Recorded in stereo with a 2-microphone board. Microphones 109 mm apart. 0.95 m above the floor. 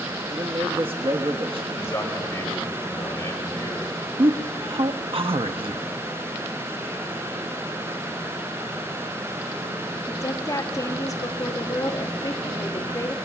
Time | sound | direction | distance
0.3 | a man speaking | 55° right (ahead or behind) | 1.0 m
1.8 | a man speaking | 20° left (ahead or behind) | 4 m
4.2 | a man speaking | 55° right (ahead or behind) | 0.6 m
10.1 | a woman speaking | 30° left (ahead or behind) | 1.7 m